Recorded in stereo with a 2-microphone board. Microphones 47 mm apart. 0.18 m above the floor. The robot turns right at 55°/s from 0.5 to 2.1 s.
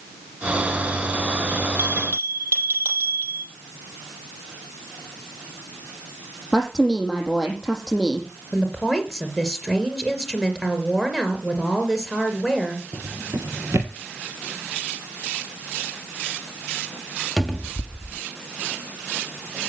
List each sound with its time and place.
1.8 s a bell: 75° right (ahead or behind), 5.5 m; by 3.5 s 60° right (ahead or behind), 5.5 m
6.5 s a woman speaking: 10° left (ahead or behind), 7 m
8.5 s a woman speaking: 10° right (ahead or behind), 3.5 m
12.9 s a drawer: 75° right (ahead or behind), 2.5 m
17.4 s a cupboard door: centre (ahead or behind), 1.0 m